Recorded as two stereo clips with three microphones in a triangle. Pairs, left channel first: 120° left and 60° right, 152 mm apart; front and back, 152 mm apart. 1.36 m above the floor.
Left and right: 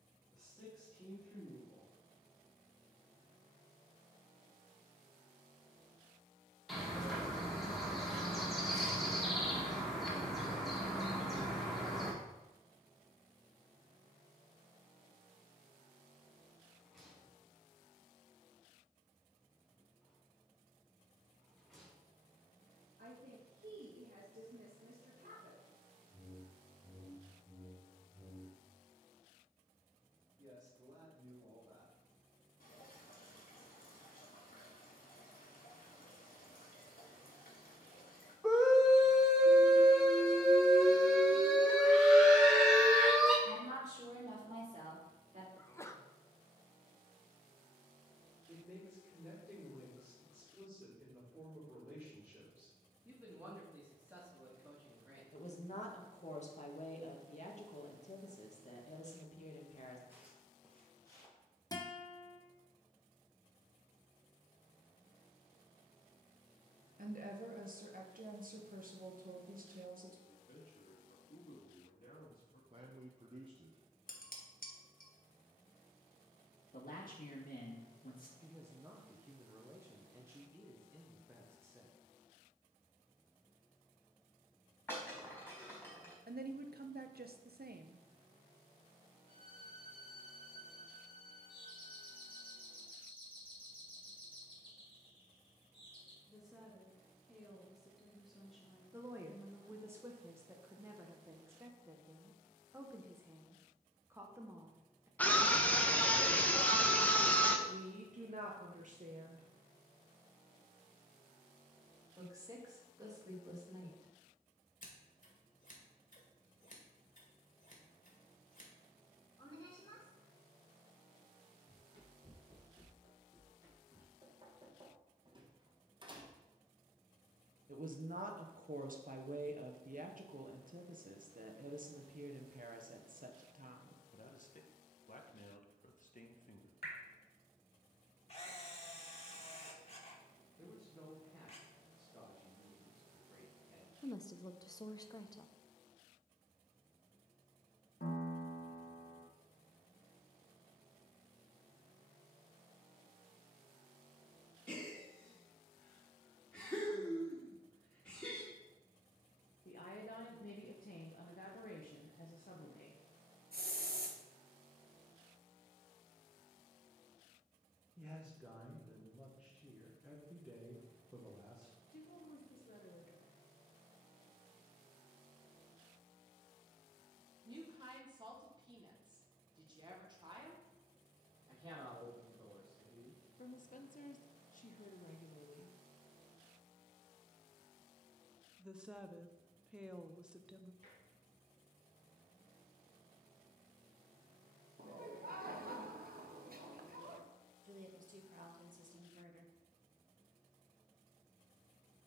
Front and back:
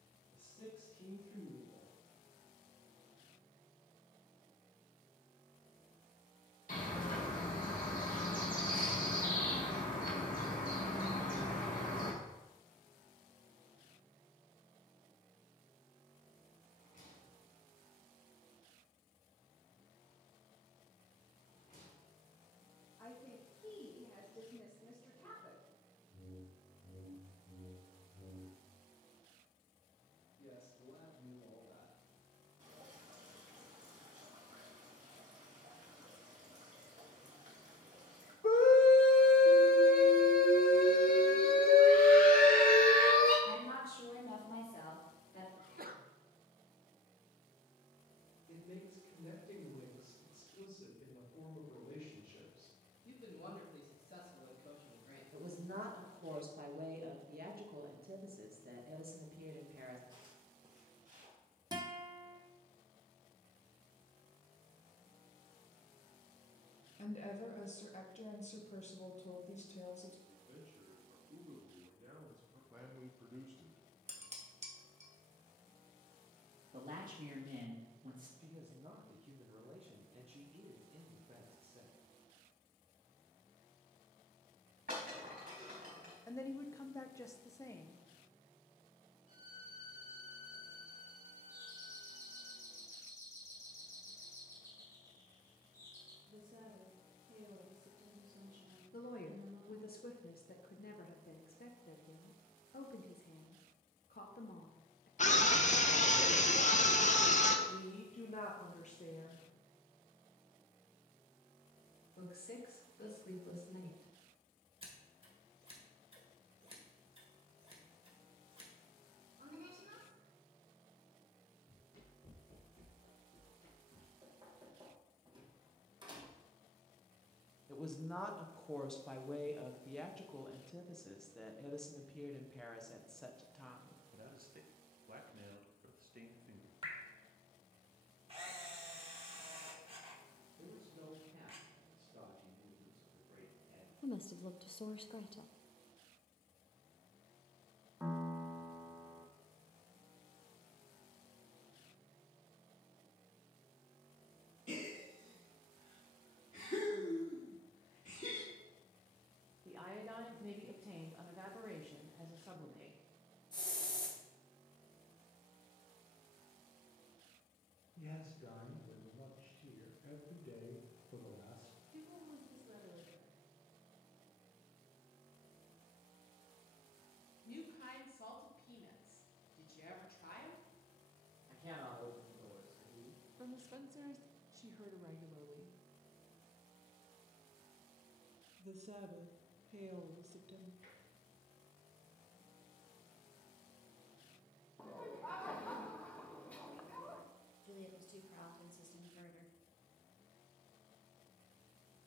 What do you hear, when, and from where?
0.3 s a man speaking: 30° left, 2 m
6.7 s a bird: 30° left, 1.8 m
16.7 s a rattle: 25° left, 3.5 m
23.0 s a woman speaking: 70° right, 1.4 m
26.1 s a whoosh: 5° right, 2.5 m
30.4 s a man speaking: 5° left, 3 m
32.6 s dripping: 140° left, 1.9 m
38.4 s a scream: 25° left, 0.7 m
43.5 s a woman speaking: 20° right, 3.5 m
45.6 s a sneeze: 165° right, 0.6 m
48.5 s a man speaking: 15° left, 4 m
53.0 s a man speaking: 15° left, 2.5 m
55.3 s a woman speaking: 165° left, 1.5 m
60.1 s footsteps: 130° right, 1.9 m; by 61.3 s 175° right, 2.5 m
61.7 s a guitar: 155° left, 0.9 m
67.0 s a woman speaking: 40° right, 1.2 m
70.3 s a man speaking: 140° left, 2.0 m
72.7 s a man speaking: 110° right, 0.8 m
74.1 s dishes clattering: 135° left, 1.3 m
76.7 s a man speaking: 150° left, 2 m
78.4 s a man speaking: 135° right, 1.0 m
84.9 s breaking glass: 165° right, 3.5 m
86.3 s a woman speaking: 70° right, 0.6 m
89.3 s a violin: 25° right, 4 m
91.5 s a doorbell: 65° left, 2.0 m
96.3 s a woman speaking: 150° right, 2.5 m
98.9 s a woman speaking: 15° left, 0.9 m
105.2 s a scream: 40° left, 0.8 m
107.7 s a woman speaking: 35° right, 0.9 m
112.2 s a woman speaking: 5° left, 1.9 m
114.8 s scissors: 135° left, 1.6 m
119.4 s a woman speaking: 175° left, 3 m
121.7 s running footsteps: 5° right, 3.5 m; by 124.1 s 15° left, 2.5 m
124.2 s knocking: 120° right, 1.3 m
127.7 s a woman speaking: 85° right, 0.9 m
134.1 s a man speaking: 155° left, 1.0 m
136.8 s dripping: 120° left, 1.9 m
138.3 s a camera shutter: 145° left, 1.2 m
140.6 s a man speaking: 155° right, 1.7 m
144.0 s a woman speaking: 55° left, 0.5 m
148.0 s a piano: 105° left, 1.1 m
154.7 s a gasp: 40° left, 2.0 m
159.7 s a woman speaking: 105° left, 0.8 m
163.5 s a hiss: 60° right, 1.3 m
168.0 s a man speaking: 20° left, 1.2 m
171.9 s a woman speaking: 140° left, 1.0 m
177.4 s a woman speaking: straight ahead, 1.1 m
181.5 s a man speaking: 130° right, 2 m
183.4 s a woman speaking: 110° left, 0.7 m
188.6 s a woman speaking: 145° right, 0.6 m
190.8 s tapping: 25° right, 3.5 m
194.8 s laughter: 80° right, 0.9 m
197.6 s a woman speaking: 30° right, 1.2 m